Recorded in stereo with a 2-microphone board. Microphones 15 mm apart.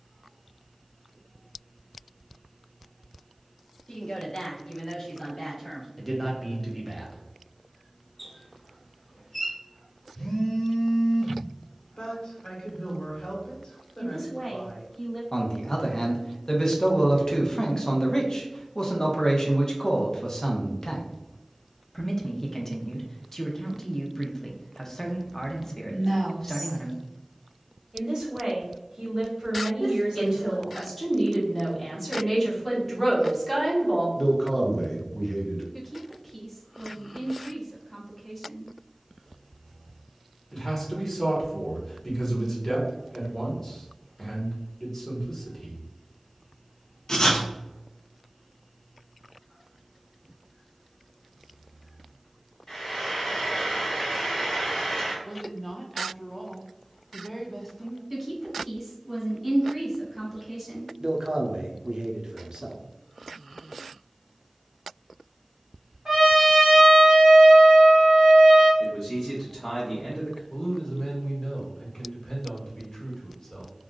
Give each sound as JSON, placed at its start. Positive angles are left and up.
{"t": 3.9, "sound": "a woman speaking", "side_deg": 75, "distance_m": 1.0}
{"t": 6.0, "sound": "a man speaking", "side_deg": 5, "distance_m": 0.9}
{"t": 8.2, "sound": "a squeak", "side_deg": 10, "distance_m": 0.7}
{"t": 10.1, "sound": "a phone buzzing", "side_deg": 45, "distance_m": 1.2}
{"t": 12.0, "sound": "a woman speaking", "side_deg": 70, "distance_m": 1.1}
{"t": 14.0, "sound": "a woman speaking", "side_deg": 15, "distance_m": 1.3}
{"t": 15.3, "sound": "a man speaking", "side_deg": 45, "distance_m": 0.7}
{"t": 21.9, "sound": "a man speaking", "side_deg": 30, "distance_m": 0.6}
{"t": 25.9, "sound": "a woman speaking", "side_deg": -15, "distance_m": 1.1}
{"t": 27.9, "sound": "a woman speaking", "side_deg": -60, "distance_m": 1.2}
{"t": 29.8, "sound": "a woman speaking", "side_deg": 5, "distance_m": 1.3}
{"t": 34.2, "sound": "a man speaking", "side_deg": 10, "distance_m": 0.7}
{"t": 35.7, "sound": "a woman speaking", "side_deg": 20, "distance_m": 0.9}
{"t": 40.5, "sound": "a man speaking", "side_deg": 20, "distance_m": 1.3}
{"t": 47.1, "sound": "writing", "side_deg": 50, "distance_m": 0.6}
{"t": 52.7, "sound": "frying", "side_deg": 35, "distance_m": 1.5}
{"t": 55.2, "sound": "a woman speaking", "side_deg": 5, "distance_m": 0.5}
{"t": 58.1, "sound": "a woman speaking", "side_deg": -5, "distance_m": 1.5}
{"t": 61.0, "sound": "a man speaking", "side_deg": -55, "distance_m": 0.6}
{"t": 66.0, "sound": "a trumpet", "side_deg": -30, "distance_m": 1.7}
{"t": 68.8, "sound": "a man speaking", "side_deg": 25, "distance_m": 0.7}
{"t": 70.5, "sound": "a man speaking", "side_deg": 40, "distance_m": 1.1}